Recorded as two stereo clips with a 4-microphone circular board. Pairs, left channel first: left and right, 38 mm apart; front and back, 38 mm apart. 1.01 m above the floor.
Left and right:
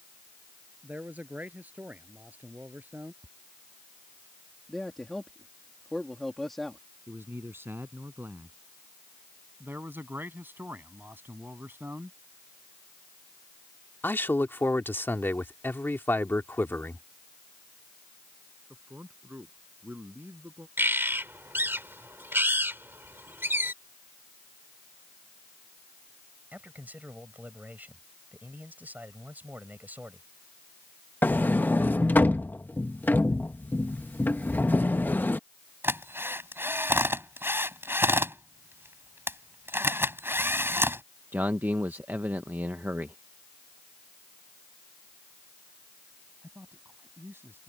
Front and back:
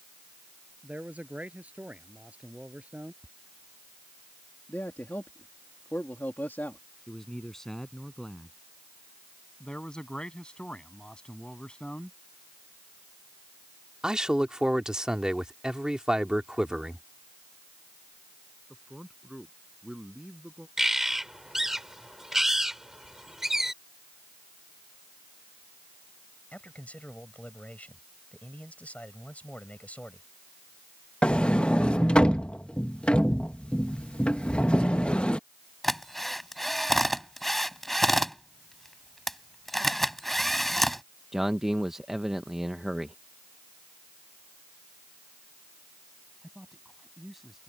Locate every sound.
0.8 s a man speaking: 135° right; by 3.1 s 125° right
3.2 s ticking: 80° right
4.7 s a man speaking: 5° left
7.1 s a man speaking: 80° right
9.6 s a man speaking: 65° right
14.0 s a man speaking: 110° left
18.7 s a man speaking: 110° right
20.8 s a bird: 100° right
26.5 s a man speaking: 50° right
31.2 s a sliding door: 60° left
35.8 s a drill: 85° right
41.3 s a man speaking: 105° right
46.4 s a man speaking: 95° right